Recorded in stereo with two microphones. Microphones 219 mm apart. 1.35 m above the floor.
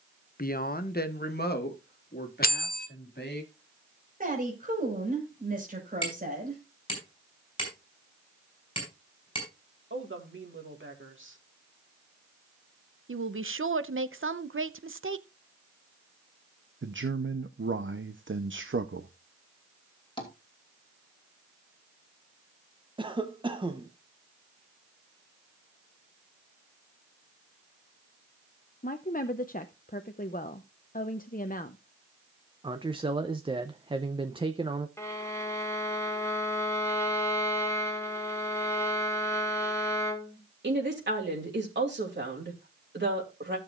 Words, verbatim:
Beyond and remote were vast and vague. Fatty Coon, Mister Crow said. Oh, the mean little beggars. You will be sure to make some great mistake. The German writhed and struggled. Mike remembered the check perfectly well, owing to the amount. Aunt Drusilla is dead, having been taken on... In this island is also found the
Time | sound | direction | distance
0.4 | a woman speaking | 40° left (ahead or behind) | 0.6 m
2.4 | a bell | 45° left (ahead or behind) | 0.7 m
4.2 | a woman speaking | 40° right (ahead or behind) | 5 m
6.0 | hammering | 20° left (ahead or behind) | 6 m
9.9 | a woman speaking | 65° right (ahead or behind) | 2 m
13.1 | a woman speaking | 70° right (ahead or behind) | 0.6 m
16.8 | a man speaking | 60° right (ahead or behind) | 0.7 m
20.2 | tapping | 25° left (ahead or behind) | 2.5 m
23.0 | a cough | 20° right (ahead or behind) | 0.8 m
28.8 | a woman speaking | 40° left (ahead or behind) | 0.6 m
32.6 | a man speaking | 25° right (ahead or behind) | 0.6 m
35.0 | a violin | 15° left (ahead or behind) | 1.5 m
40.6 | a woman speaking | 55° right (ahead or behind) | 2.5 m